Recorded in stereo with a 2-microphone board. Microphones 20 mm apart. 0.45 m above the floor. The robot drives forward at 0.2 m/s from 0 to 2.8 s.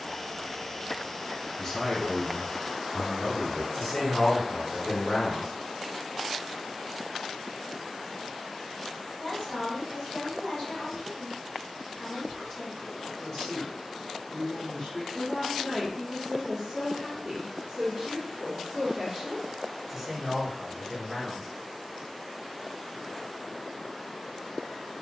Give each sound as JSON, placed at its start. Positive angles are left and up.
{"t": 1.6, "sound": "a man speaking", "side_deg": 25, "distance_m": 1.2}
{"t": 3.7, "sound": "a man speaking", "side_deg": 35, "distance_m": 1.6}
{"t": 9.2, "sound": "a woman speaking", "side_deg": 40, "distance_m": 2.0}
{"t": 13.2, "sound": "a man speaking", "side_deg": 25, "distance_m": 1.8}
{"t": 15.1, "sound": "a woman speaking", "side_deg": -30, "distance_m": 1.6}
{"t": 19.9, "sound": "a man speaking", "side_deg": -25, "distance_m": 1.1}